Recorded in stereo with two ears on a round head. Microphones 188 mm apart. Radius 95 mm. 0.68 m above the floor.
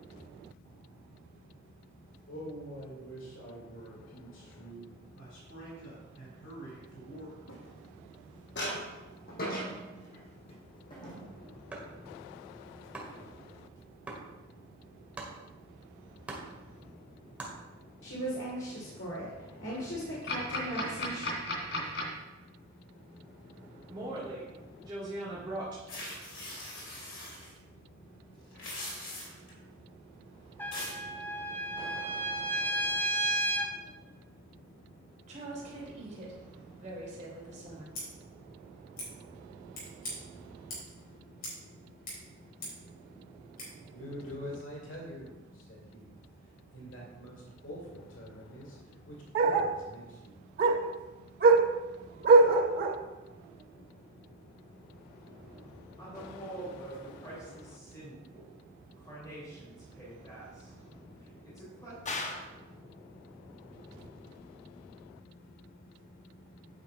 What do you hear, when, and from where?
2.3 s a man speaking: 70° left (ahead or behind), 2.5 m
5.2 s a man speaking: 75° left (ahead or behind), 3.5 m
7.5 s footsteps: 75° left (ahead or behind), 2.5 m; by 11.3 s 20° left (ahead or behind), 2.5 m
11.7 s chopping: 5° right (ahead or behind), 1.9 m
18.0 s a woman speaking: 65° left (ahead or behind), 1.8 m
20.3 s ticking: 65° left (ahead or behind), 3 m
23.9 s a woman speaking: 20° right (ahead or behind), 1.8 m
25.9 s tearing paper: 70° left (ahead or behind), 2.5 m
30.6 s a trumpet: 10° left (ahead or behind), 1.4 m
35.3 s a woman speaking: 40° right (ahead or behind), 3 m
38.0 s scissors: 50° left (ahead or behind), 4.5 m
43.9 s a man speaking: 65° left (ahead or behind), 2 m
49.4 s a dog barking: 50° right (ahead or behind), 0.9 m
56.0 s a woman speaking: 20° left (ahead or behind), 3.5 m
62.0 s a gunshot: 40° left (ahead or behind), 0.8 m